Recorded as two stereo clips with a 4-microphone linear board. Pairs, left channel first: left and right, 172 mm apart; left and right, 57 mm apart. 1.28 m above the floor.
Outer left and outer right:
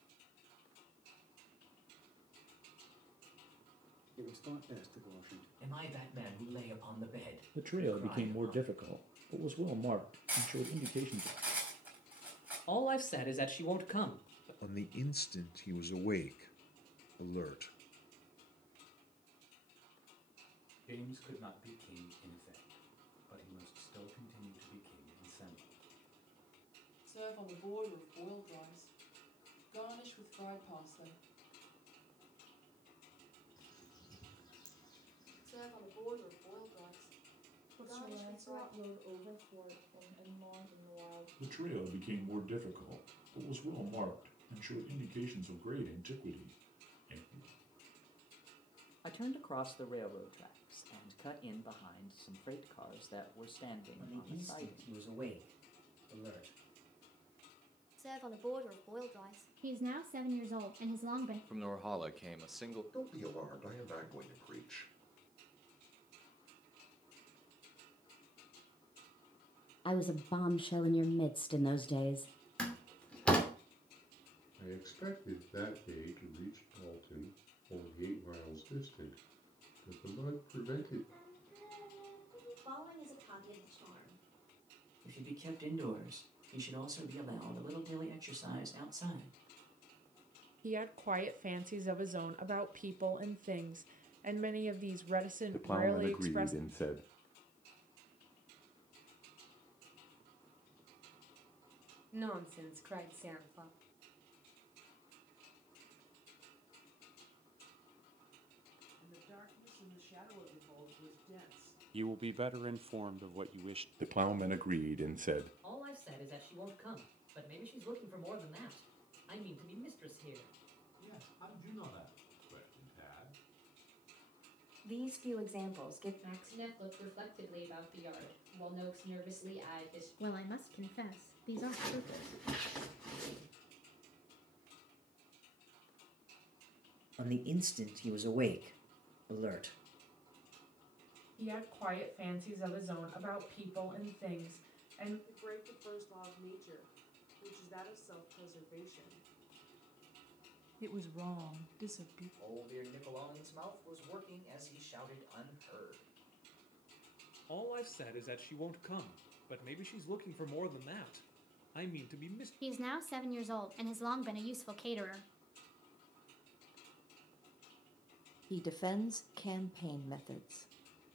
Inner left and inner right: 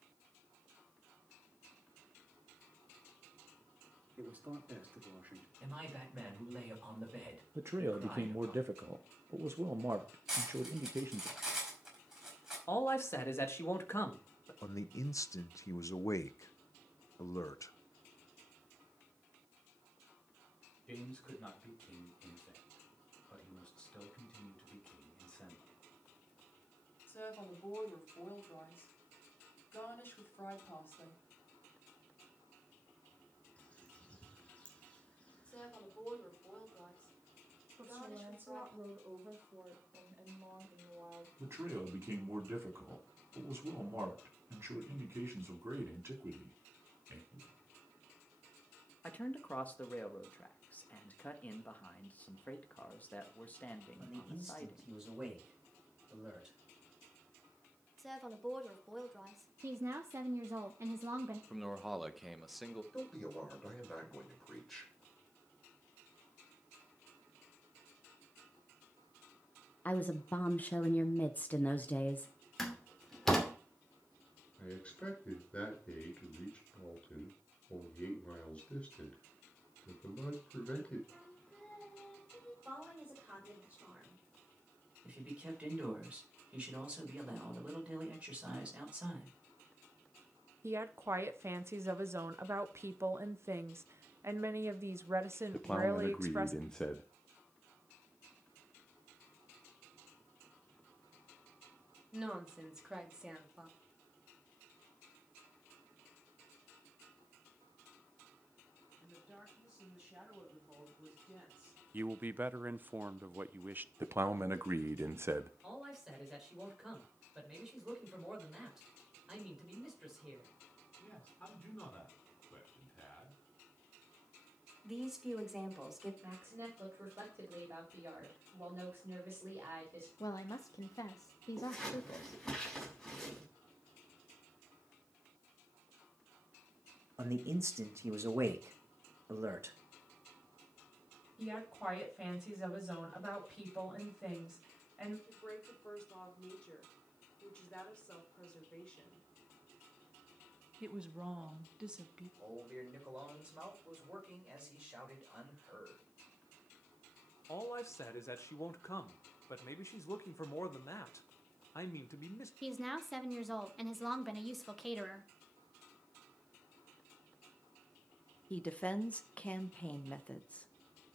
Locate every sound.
4.2 s a man speaking: 30° right (ahead or behind), 3 m
5.6 s a man speaking: 20° right (ahead or behind), 6 m
7.5 s a man speaking: 50° right (ahead or behind), 0.8 m
10.3 s cutlery clinking: 10° right (ahead or behind), 4.5 m
12.7 s a man speaking: 50° left (ahead or behind), 1.5 m
14.6 s a man speaking: 65° left (ahead or behind), 0.6 m
20.9 s a man speaking: 15° left (ahead or behind), 5.5 m
27.1 s a woman speaking: 40° left (ahead or behind), 3.5 m
33.6 s a bird: 20° left (ahead or behind), 5.5 m
35.5 s a woman speaking: 20° left (ahead or behind), 5 m
37.8 s a woman speaking: 40° right (ahead or behind), 2 m
41.4 s a man speaking: 50° right (ahead or behind), 3.5 m
47.3 s a cupboard door: 20° right (ahead or behind), 5 m
49.0 s a man speaking: 30° left (ahead or behind), 1.4 m
54.0 s a man speaking: 10° right (ahead or behind), 5.5 m
58.0 s a woman speaking: centre (ahead or behind), 1.8 m
59.6 s a woman speaking: 50° right (ahead or behind), 0.8 m
61.5 s a man speaking: centre (ahead or behind), 0.8 m
62.9 s a man speaking: 5° left (ahead or behind), 4.5 m
69.8 s a woman speaking: 30° left (ahead or behind), 0.8 m
72.6 s a door slam: 5° left (ahead or behind), 2.5 m
74.6 s a man speaking: 20° left (ahead or behind), 5.5 m
81.1 s singing: centre (ahead or behind), 6 m
82.7 s a woman speaking: 25° right (ahead or behind), 6 m
85.0 s a man speaking: 20° right (ahead or behind), 4.5 m
90.6 s a woman speaking: 50° right (ahead or behind), 0.8 m
95.5 s a man speaking: 15° left (ahead or behind), 0.7 m
102.1 s a woman speaking: 15° right (ahead or behind), 2 m
109.0 s a woman speaking: 15° right (ahead or behind), 7.5 m
111.9 s a man speaking: 35° right (ahead or behind), 0.5 m
114.0 s a man speaking: 50° right (ahead or behind), 0.8 m
115.6 s a man speaking: 10° right (ahead or behind), 5 m
121.0 s a man speaking: 25° left (ahead or behind), 5 m
124.8 s a woman speaking: 5° right (ahead or behind), 2.5 m
126.2 s a woman speaking: 45° right (ahead or behind), 3.5 m
130.2 s a woman speaking: 85° left, 0.7 m
131.6 s scissors: 5° left (ahead or behind), 6.5 m
137.2 s a man speaking: 55° right (ahead or behind), 1.3 m
141.4 s a woman speaking: 10° right (ahead or behind), 6 m
145.3 s a woman speaking: 15° left (ahead or behind), 3.5 m
150.8 s a woman speaking: 15° right (ahead or behind), 1.4 m
152.4 s a man speaking: 20° right (ahead or behind), 6 m
157.5 s a man speaking: 55° left (ahead or behind), 1.1 m
162.6 s a woman speaking: centre (ahead or behind), 1.1 m
168.5 s a woman speaking: 25° left (ahead or behind), 0.8 m